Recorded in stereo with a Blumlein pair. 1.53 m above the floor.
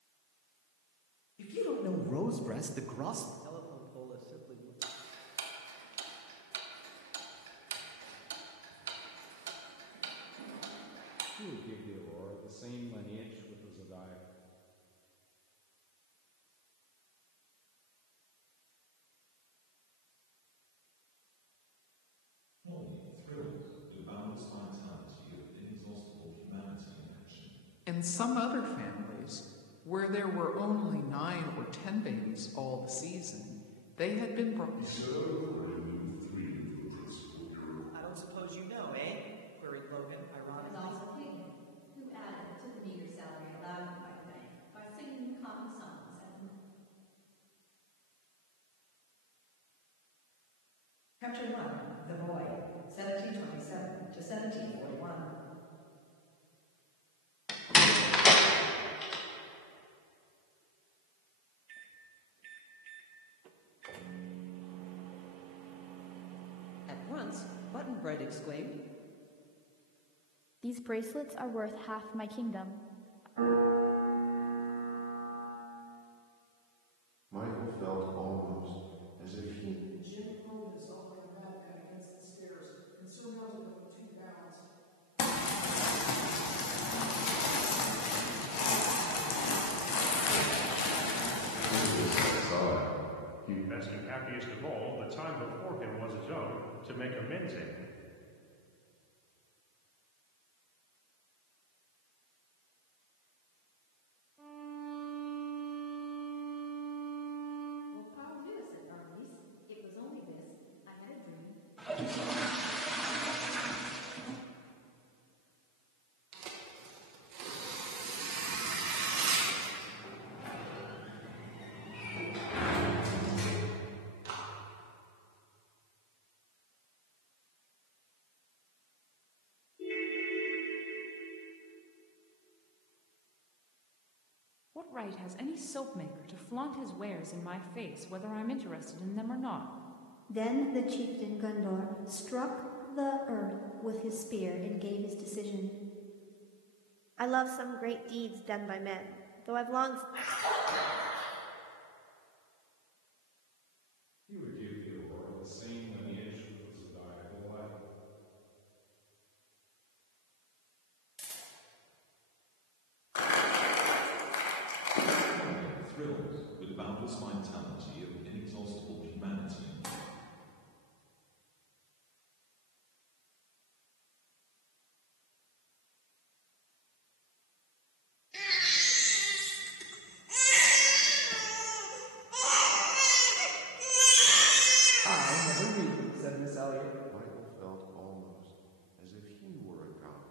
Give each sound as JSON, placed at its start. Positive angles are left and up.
{"t": 1.4, "sound": "a man speaking", "azimuth_deg": 50, "distance_m": 1.2}
{"t": 3.4, "sound": "a man speaking", "azimuth_deg": -40, "distance_m": 1.0}
{"t": 4.8, "sound": "ticking", "azimuth_deg": -65, "distance_m": 0.9}
{"t": 11.4, "sound": "a man speaking", "azimuth_deg": 0, "distance_m": 0.8}
{"t": 22.6, "sound": "a man speaking", "azimuth_deg": -70, "distance_m": 2.5}
{"t": 27.9, "sound": "a woman speaking", "azimuth_deg": 35, "distance_m": 0.8}
{"t": 34.8, "sound": "a man speaking", "azimuth_deg": 70, "distance_m": 1.9}
{"t": 37.9, "sound": "a man speaking", "azimuth_deg": -65, "distance_m": 0.8}
{"t": 40.6, "sound": "a woman speaking", "azimuth_deg": 30, "distance_m": 3.0}
{"t": 51.2, "sound": "a woman speaking", "azimuth_deg": 45, "distance_m": 2.5}
{"t": 57.5, "sound": "a door slam", "azimuth_deg": 20, "distance_m": 1.2}
{"t": 61.7, "sound": "a microwave", "azimuth_deg": -35, "distance_m": 0.8}
{"t": 66.9, "sound": "a woman speaking", "azimuth_deg": 25, "distance_m": 1.0}
{"t": 70.6, "sound": "a woman speaking", "azimuth_deg": 5, "distance_m": 0.5}
{"t": 73.4, "sound": "a piano", "azimuth_deg": -65, "distance_m": 2.0}
{"t": 77.3, "sound": "a man speaking", "azimuth_deg": -20, "distance_m": 2.0}
{"t": 79.8, "sound": "a woman speaking", "azimuth_deg": 65, "distance_m": 3.0}
{"t": 85.2, "sound": "crumpling", "azimuth_deg": 45, "distance_m": 1.4}
{"t": 91.7, "sound": "a man speaking", "azimuth_deg": 45, "distance_m": 1.1}
{"t": 93.7, "sound": "a man speaking", "azimuth_deg": 10, "distance_m": 1.7}
{"t": 104.4, "sound": "a violin", "azimuth_deg": -5, "distance_m": 1.2}
{"t": 107.9, "sound": "a woman speaking", "azimuth_deg": 65, "distance_m": 0.7}
{"t": 111.8, "sound": "a toilet flushing", "azimuth_deg": -5, "distance_m": 0.7}
{"t": 116.3, "sound": "tearing paper", "azimuth_deg": -40, "distance_m": 1.8}
{"t": 119.8, "sound": "a sliding door", "azimuth_deg": 25, "distance_m": 1.8}
{"t": 124.2, "sound": "a clap", "azimuth_deg": -55, "distance_m": 1.8}
{"t": 129.8, "sound": "a ringtone", "azimuth_deg": 35, "distance_m": 2.0}
{"t": 134.8, "sound": "a woman speaking", "azimuth_deg": 10, "distance_m": 0.7}
{"t": 140.3, "sound": "a woman speaking", "azimuth_deg": 15, "distance_m": 1.2}
{"t": 147.2, "sound": "a woman speaking", "azimuth_deg": -30, "distance_m": 0.5}
{"t": 150.1, "sound": "a splash", "azimuth_deg": 55, "distance_m": 3.0}
{"t": 154.3, "sound": "a man speaking", "azimuth_deg": 50, "distance_m": 3.5}
{"t": 161.2, "sound": "a camera shutter", "azimuth_deg": 0, "distance_m": 3.0}
{"t": 163.2, "sound": "crumpling", "azimuth_deg": 60, "distance_m": 1.1}
{"t": 165.3, "sound": "a man speaking", "azimuth_deg": 5, "distance_m": 2.5}
{"t": 169.8, "sound": "crumpling", "azimuth_deg": 15, "distance_m": 2.0}
{"t": 178.3, "sound": "a baby crying", "azimuth_deg": -5, "distance_m": 1.2}
{"t": 185.1, "sound": "a woman speaking", "azimuth_deg": -25, "distance_m": 1.0}
{"t": 187.1, "sound": "a man speaking", "azimuth_deg": -40, "distance_m": 0.9}